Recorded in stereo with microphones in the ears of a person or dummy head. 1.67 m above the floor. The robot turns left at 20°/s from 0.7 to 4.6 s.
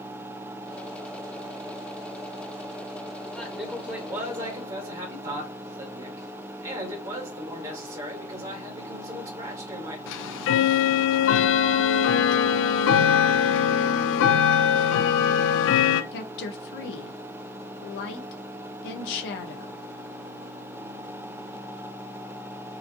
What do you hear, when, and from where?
3.4 s a man speaking: centre (ahead or behind), 1.3 m; by 10.0 s 25° right (ahead or behind), 1.3 m
10.1 s ticking: 80° left, 0.6 m
16.1 s a woman speaking: 65° left (ahead or behind), 0.9 m